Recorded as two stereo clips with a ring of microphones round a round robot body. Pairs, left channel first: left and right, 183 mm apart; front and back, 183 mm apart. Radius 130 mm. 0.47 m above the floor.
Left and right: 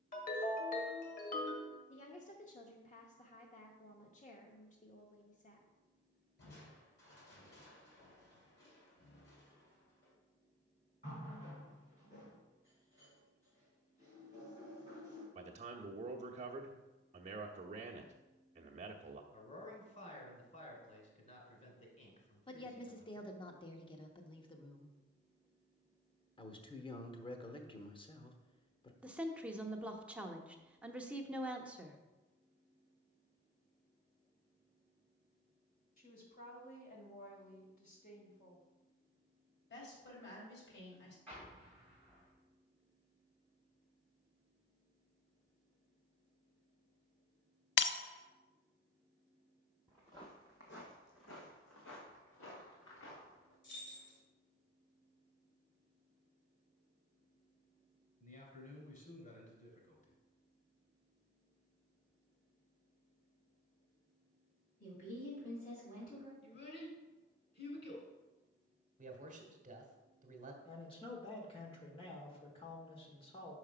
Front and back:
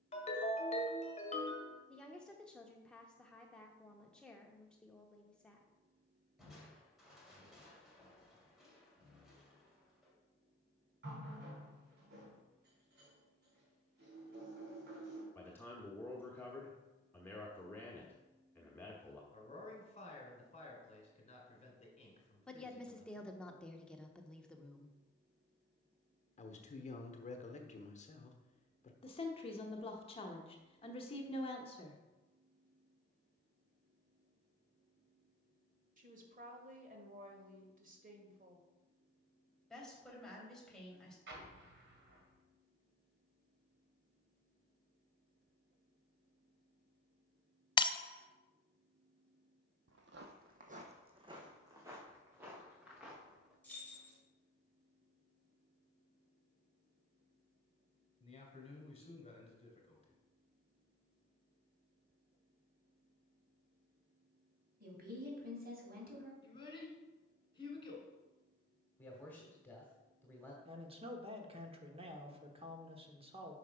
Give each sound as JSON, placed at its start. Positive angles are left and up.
{"t": 0.1, "sound": "a ringtone", "azimuth_deg": 50, "distance_m": 1.8}
{"t": 1.9, "sound": "a woman speaking", "azimuth_deg": 85, "distance_m": 0.8}
{"t": 6.4, "sound": "crushing", "azimuth_deg": 90, "distance_m": 3.0}
{"t": 11.0, "sound": "a running tap", "azimuth_deg": 155, "distance_m": 3.5}
{"t": 15.3, "sound": "a man speaking", "azimuth_deg": -75, "distance_m": 0.9}
{"t": 19.3, "sound": "a man speaking", "azimuth_deg": 45, "distance_m": 2.5}
{"t": 22.5, "sound": "a woman speaking", "azimuth_deg": 80, "distance_m": 0.8}
{"t": 26.4, "sound": "a man speaking", "azimuth_deg": 35, "distance_m": 1.1}
{"t": 29.0, "sound": "a woman speaking", "azimuth_deg": -15, "distance_m": 0.9}
{"t": 36.0, "sound": "a woman speaking", "azimuth_deg": 140, "distance_m": 1.7}
{"t": 39.7, "sound": "a woman speaking", "azimuth_deg": 85, "distance_m": 3.0}
{"t": 41.3, "sound": "an explosion", "azimuth_deg": 175, "distance_m": 1.9}
{"t": 47.8, "sound": "breaking glass", "azimuth_deg": 70, "distance_m": 0.5}
{"t": 49.9, "sound": "footsteps", "azimuth_deg": 180, "distance_m": 1.1}
{"t": 53.6, "sound": "keys jangling", "azimuth_deg": 80, "distance_m": 2.5}
{"t": 58.2, "sound": "a man speaking", "azimuth_deg": 50, "distance_m": 3.0}
{"t": 64.8, "sound": "a woman speaking", "azimuth_deg": 150, "distance_m": 2.5}
{"t": 66.4, "sound": "a child speaking", "azimuth_deg": 65, "distance_m": 3.0}
{"t": 69.0, "sound": "a man speaking", "azimuth_deg": -75, "distance_m": 1.3}
{"t": 70.7, "sound": "a man speaking", "azimuth_deg": 140, "distance_m": 1.3}